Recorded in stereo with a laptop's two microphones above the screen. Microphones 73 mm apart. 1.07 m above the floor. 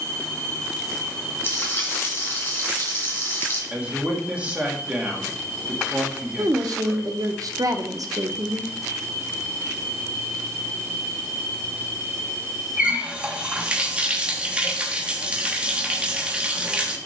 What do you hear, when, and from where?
1.4 s frying: 30° left (ahead or behind), 2 m
3.7 s a man speaking: 20° right (ahead or behind), 1.9 m
6.4 s a woman speaking: 55° right (ahead or behind), 0.8 m
12.8 s a running tap: 15° right (ahead or behind), 1.1 m